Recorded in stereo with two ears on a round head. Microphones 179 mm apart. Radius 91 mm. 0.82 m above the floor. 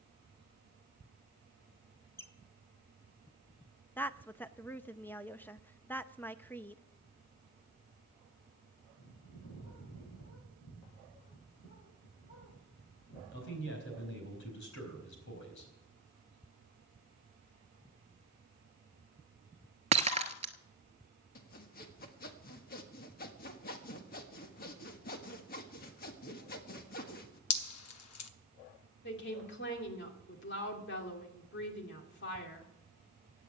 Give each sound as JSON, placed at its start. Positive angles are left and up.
{"t": 2.2, "sound": "a squeak", "side_deg": 15, "distance_m": 1.0}
{"t": 4.0, "sound": "a woman speaking", "side_deg": 10, "distance_m": 0.5}
{"t": 9.0, "sound": "a bird", "side_deg": 85, "distance_m": 7.0}
{"t": 13.3, "sound": "a man speaking", "side_deg": 70, "distance_m": 4.5}
{"t": 19.9, "sound": "breaking glass", "side_deg": -35, "distance_m": 0.9}
{"t": 21.4, "sound": "sawing", "side_deg": 50, "distance_m": 1.5}
{"t": 27.5, "sound": "dripping", "side_deg": 80, "distance_m": 1.1}
{"t": 29.0, "sound": "a woman speaking", "side_deg": 60, "distance_m": 2.5}